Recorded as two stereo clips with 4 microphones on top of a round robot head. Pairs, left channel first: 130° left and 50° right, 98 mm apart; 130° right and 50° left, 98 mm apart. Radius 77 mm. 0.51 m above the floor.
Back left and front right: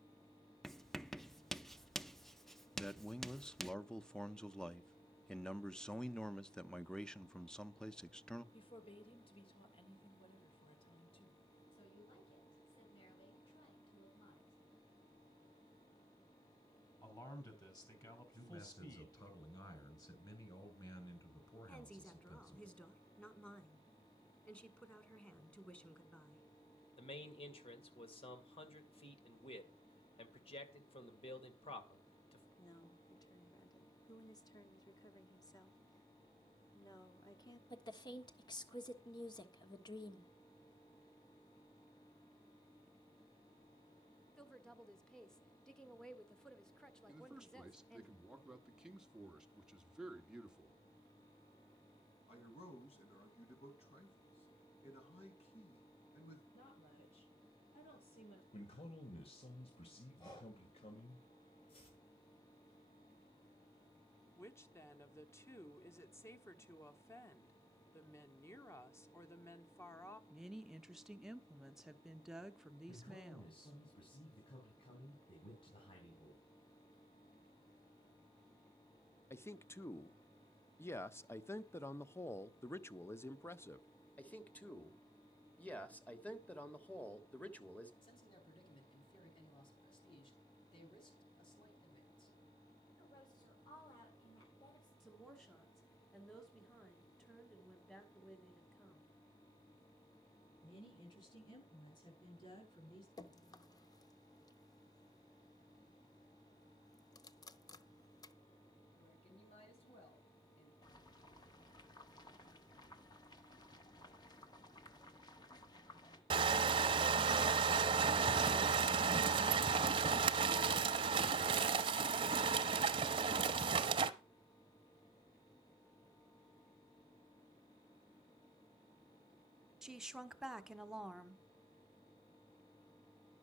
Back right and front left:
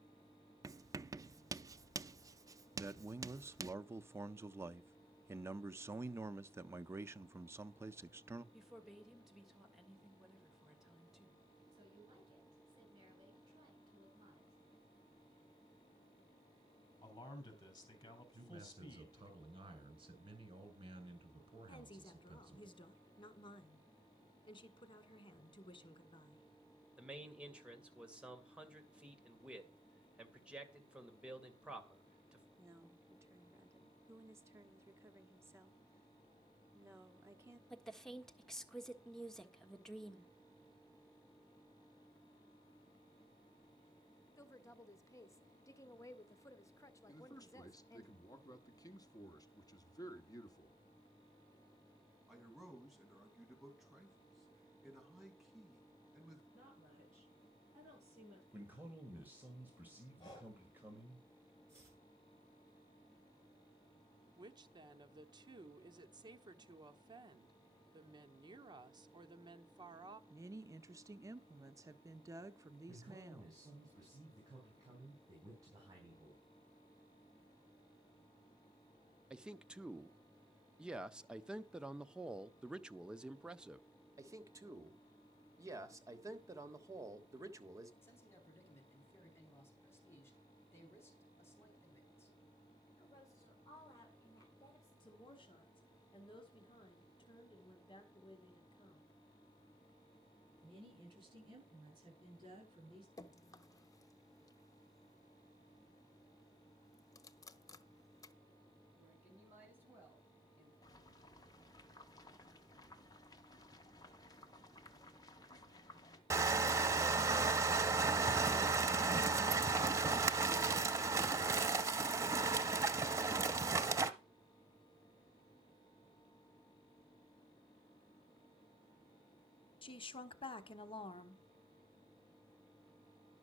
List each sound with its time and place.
0.6 s writing: 45° left, 0.6 m
2.8 s a man speaking: 60° left, 0.7 m
8.5 s a woman speaking: 135° left, 3 m
11.7 s a woman speaking: 95° left, 6.5 m
17.0 s a man speaking: straight behind, 4 m
18.3 s a man speaking: 80° left, 3.5 m
21.7 s a woman speaking: 155° right, 2 m
27.0 s a man speaking: 130° left, 2.5 m
32.6 s a woman speaking: 105° left, 1.6 m
37.7 s a woman speaking: 145° left, 1.7 m
44.4 s a woman speaking: 150° right, 1.3 m
47.1 s a man speaking: 130° right, 1.6 m
52.3 s a man speaking: 140° left, 4 m
56.5 s a woman speaking: 110° left, 9.5 m
58.5 s a man speaking: 120° left, 2 m
60.2 s breathing: straight behind, 3.5 m
61.7 s chopping: 110° left, 7.5 m
64.4 s a woman speaking: 75° left, 1.1 m
70.3 s a woman speaking: 35° left, 0.7 m
72.9 s a man speaking: 105° left, 3.5 m
79.3 s a man speaking: 120° left, 0.7 m
84.2 s a man speaking: 70° left, 1.5 m
88.0 s a man speaking: 165° left, 4.5 m
93.0 s a woman speaking: 170° left, 4 m
95.0 s a woman speaking: 160° right, 2 m
100.6 s a woman speaking: 90° left, 8.5 m
103.2 s dripping: straight behind, 0.8 m
109.0 s a woman speaking: 120° left, 5.5 m
110.8 s boiling: straight behind, 1.4 m
116.3 s crushing: 10° right, 0.7 m
129.8 s a woman speaking: 135° right, 1.2 m